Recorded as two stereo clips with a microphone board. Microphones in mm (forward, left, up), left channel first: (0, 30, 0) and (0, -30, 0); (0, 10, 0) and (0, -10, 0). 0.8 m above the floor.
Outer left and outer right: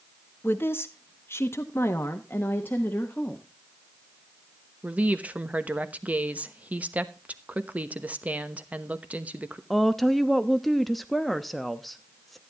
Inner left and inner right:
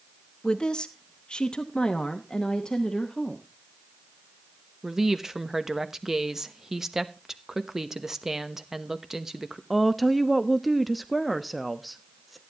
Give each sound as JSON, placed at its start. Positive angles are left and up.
{"t": 0.4, "sound": "a woman speaking", "side_deg": 35, "distance_m": 1.2}
{"t": 4.8, "sound": "a woman speaking", "side_deg": -25, "distance_m": 1.0}
{"t": 9.7, "sound": "a woman speaking", "side_deg": 0, "distance_m": 0.8}